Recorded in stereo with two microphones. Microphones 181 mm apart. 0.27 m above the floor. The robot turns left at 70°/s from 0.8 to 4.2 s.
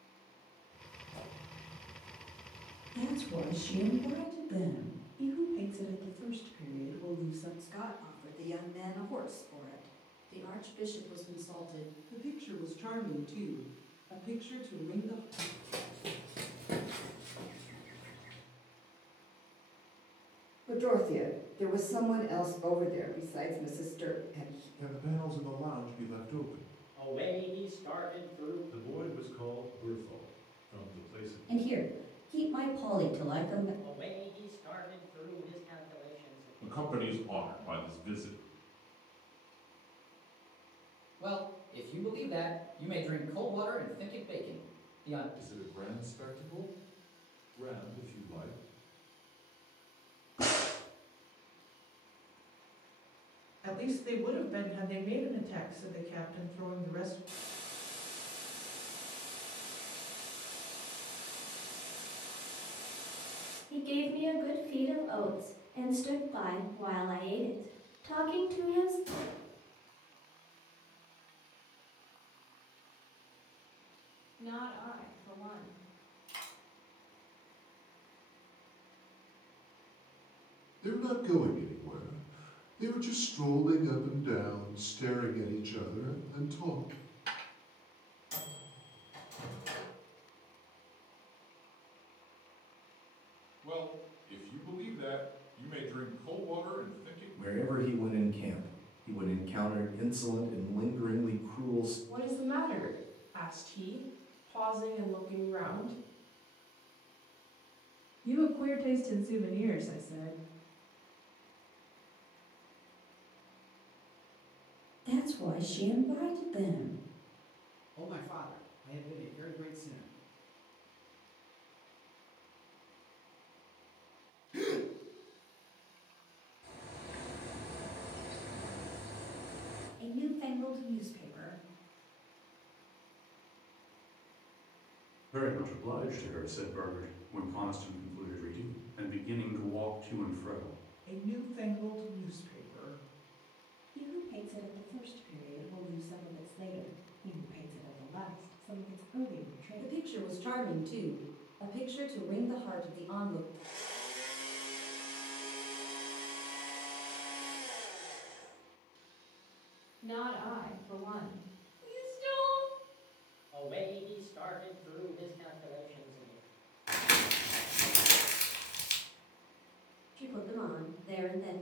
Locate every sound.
1.1 s a whoosh: 40° left (ahead or behind), 2.0 m; by 1.3 s 35° left (ahead or behind), 2.0 m
2.9 s a woman speaking: 10° left, 1.9 m; by 5.0 s 80° right, 1.9 m
5.2 s a woman speaking: 20° right (ahead or behind), 1.0 m
7.6 s a woman speaking: centre (ahead or behind), 1.5 m
10.3 s a woman speaking: 20° left (ahead or behind), 1.2 m
12.1 s a woman speaking: centre (ahead or behind), 1.8 m
15.3 s running footsteps: 5° left (ahead or behind), 0.7 m; by 18.4 s 80° right, 1.5 m
20.7 s a woman speaking: 25° right (ahead or behind), 1.3 m
24.8 s a man speaking: 35° right (ahead or behind), 1.2 m
27.0 s a man speaking: 40° right (ahead or behind), 2.0 m
28.7 s a man speaking: 10° right (ahead or behind), 1.4 m
31.5 s a woman speaking: 25° right (ahead or behind), 1.7 m
33.8 s a man speaking: 40° right (ahead or behind), 1.8 m
36.6 s a man speaking: 20° right (ahead or behind), 0.9 m
41.2 s a man speaking: 30° right (ahead or behind), 1.3 m
45.4 s a man speaking: 15° right (ahead or behind), 1.7 m
50.4 s a crack: 20° left (ahead or behind), 0.5 m
53.6 s a woman speaking: 50° right (ahead or behind), 1.9 m
57.3 s a hiss: 25° left (ahead or behind), 0.8 m
63.7 s a woman speaking: 50° right (ahead or behind), 1.6 m
69.1 s a gunshot: 45° right (ahead or behind), 1.1 m
74.4 s a woman speaking: 20° left (ahead or behind), 1.0 m
76.3 s a dropped coin: 25° right (ahead or behind), 1.3 m
80.8 s a man speaking: 25° right (ahead or behind), 1.9 m
86.9 s a dropped coin: 60° right (ahead or behind), 0.9 m
88.3 s a microwave: 50° right (ahead or behind), 1.5 m
93.6 s a man speaking: 30° right (ahead or behind), 1.7 m
97.4 s a man speaking: 30° right (ahead or behind), 1.2 m
102.1 s a woman speaking: 25° right (ahead or behind), 1.2 m
108.2 s a woman speaking: 15° right (ahead or behind), 0.9 m
115.0 s a woman speaking: 35° right (ahead or behind), 1.5 m
118.0 s a man speaking: 30° left (ahead or behind), 1.1 m
124.5 s a gasp: 5° right (ahead or behind), 1.8 m
126.6 s a bird: 65° left (ahead or behind), 0.6 m
130.0 s a woman speaking: 20° right (ahead or behind), 1.7 m
135.3 s a man speaking: 15° right (ahead or behind), 1.5 m
141.1 s a woman speaking: 20° right (ahead or behind), 1.7 m
143.9 s a woman speaking: 60° right (ahead or behind), 2.0 m
149.8 s a woman speaking: 30° right (ahead or behind), 1.3 m
153.5 s a blender: 25° left (ahead or behind), 0.6 m
160.0 s a woman speaking: 25° left (ahead or behind), 1.0 m
161.8 s crying: 25° left (ahead or behind), 1.1 m
163.5 s a man speaking: 10° left (ahead or behind), 1.0 m
166.9 s crumpling: 65° left (ahead or behind), 0.6 m
170.2 s a woman speaking: 45° right (ahead or behind), 1.9 m